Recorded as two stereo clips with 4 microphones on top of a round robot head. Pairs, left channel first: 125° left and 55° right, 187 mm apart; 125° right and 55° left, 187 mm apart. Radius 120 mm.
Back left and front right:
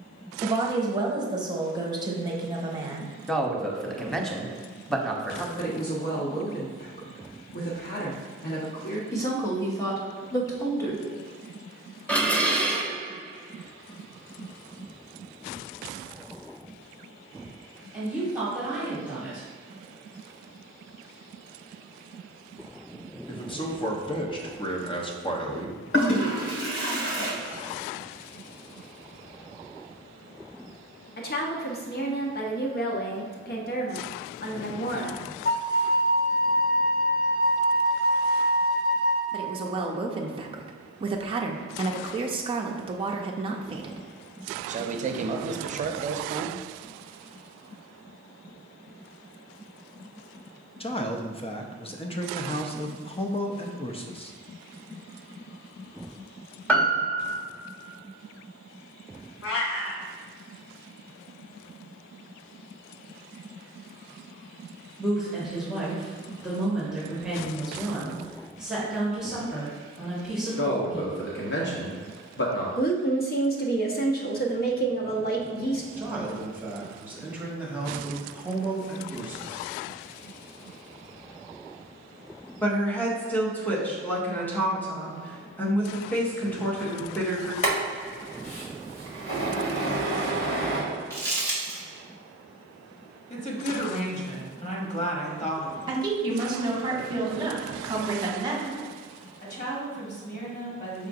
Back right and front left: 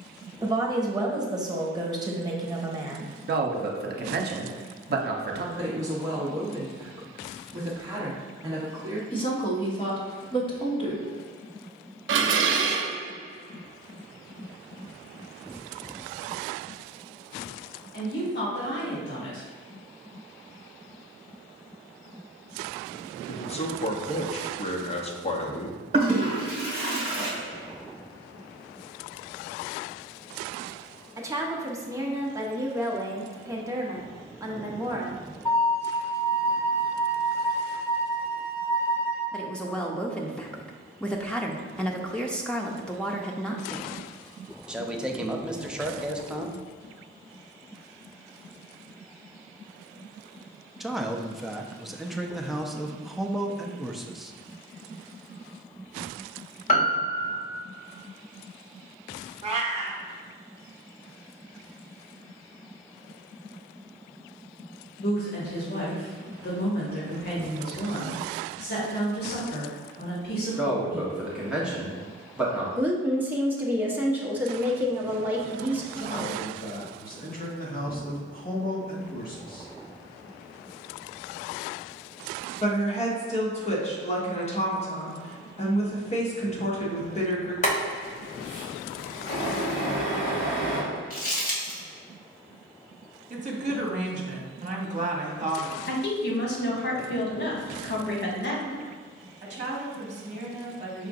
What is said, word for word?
The body as well as the soul goes to the making of a man. All will go for the convention, but not for him. But it was a well-woven, with a pattern and a clear... His uncle, he thought, looked older. And you thought that I had done it. So far-fetched, Graham asked quietly. I traveled from Smyrna by the new railway to Panderma on a Memora. But it was a well-woven fabric, with a pattern and of a clear scarlet that the water had not taken. Shall we take him up, Mister Sharp, there's fine? Child, in fact, was entering the house of Homo and Ursus. Booth and his wife, the moment their companion was born, sat down to supper on a piece of... No, but for the convention, but not... Gluten seems to be essential to the making of a light yeast flour. Child, in fact, was entering the house of Homo and Ursus. But her head still twitched like an automaton, and with her face contorted in bitter grief. It's a good arrangement, and I'm glad I thought of it. I think you must know Hartfield enough to comprehend that. A travel from Smyrna by the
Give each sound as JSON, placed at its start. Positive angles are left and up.
{"t": 0.4, "sound": "a woman speaking", "azimuth_deg": 0, "distance_m": 1.0}
{"t": 3.3, "sound": "a man speaking", "azimuth_deg": 40, "distance_m": 0.8}
{"t": 5.5, "sound": "a woman speaking", "azimuth_deg": 125, "distance_m": 0.9}
{"t": 9.1, "sound": "a woman speaking", "azimuth_deg": -170, "distance_m": 1.3}
{"t": 12.1, "sound": "dishes clattering", "azimuth_deg": 40, "distance_m": 0.6}
{"t": 17.9, "sound": "a woman speaking", "azimuth_deg": -140, "distance_m": 1.6}
{"t": 23.3, "sound": "a man speaking", "azimuth_deg": -175, "distance_m": 0.8}
{"t": 25.9, "sound": "a toilet flushing", "azimuth_deg": 115, "distance_m": 2.0}
{"t": 31.2, "sound": "a woman speaking", "azimuth_deg": 125, "distance_m": 0.9}
{"t": 35.5, "sound": "a flute", "azimuth_deg": 160, "distance_m": 1.2}
{"t": 39.3, "sound": "a woman speaking", "azimuth_deg": -45, "distance_m": 0.5}
{"t": 44.7, "sound": "a man speaking", "azimuth_deg": -30, "distance_m": 0.7}
{"t": 50.8, "sound": "a man speaking", "azimuth_deg": 145, "distance_m": 0.6}
{"t": 56.7, "sound": "a piano", "azimuth_deg": -155, "distance_m": 1.7}
{"t": 59.4, "sound": "a cat meowing", "azimuth_deg": 115, "distance_m": 0.8}
{"t": 65.0, "sound": "a woman speaking", "azimuth_deg": -140, "distance_m": 1.3}
{"t": 70.6, "sound": "a man speaking", "azimuth_deg": 140, "distance_m": 1.1}
{"t": 72.8, "sound": "a woman speaking", "azimuth_deg": 135, "distance_m": 0.9}
{"t": 76.0, "sound": "a man speaking", "azimuth_deg": -135, "distance_m": 1.4}
{"t": 82.6, "sound": "a woman speaking", "azimuth_deg": -160, "distance_m": 1.3}
{"t": 87.6, "sound": "boiling", "azimuth_deg": 180, "distance_m": 1.7}
{"t": 91.1, "sound": "crumpling", "azimuth_deg": -160, "distance_m": 1.8}
{"t": 93.3, "sound": "a woman speaking", "azimuth_deg": 90, "distance_m": 1.3}
{"t": 95.9, "sound": "a woman speaking", "azimuth_deg": -120, "distance_m": 1.3}
{"t": 99.4, "sound": "a woman speaking", "azimuth_deg": 100, "distance_m": 1.5}